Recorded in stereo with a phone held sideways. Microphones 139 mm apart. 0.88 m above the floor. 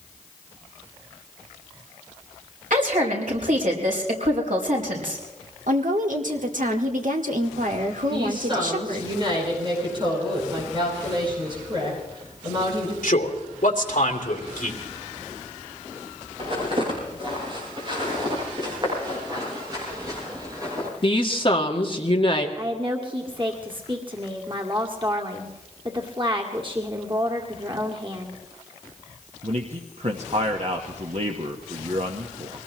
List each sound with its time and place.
2.7 s a woman speaking: 70° right (ahead or behind), 4.5 m
5.7 s a woman speaking: 70° right (ahead or behind), 2.0 m
8.1 s a woman speaking: 35° right (ahead or behind), 10 m
13.0 s a man speaking: 65° left (ahead or behind), 2.5 m
16.4 s footsteps: 40° right (ahead or behind), 9 m; by 20.9 s 25° right (ahead or behind), 8.5 m
21.0 s a woman speaking: 40° left (ahead or behind), 1.7 m
22.6 s a woman speaking: 35° right (ahead or behind), 2 m
29.4 s a man speaking: 50° right (ahead or behind), 1.2 m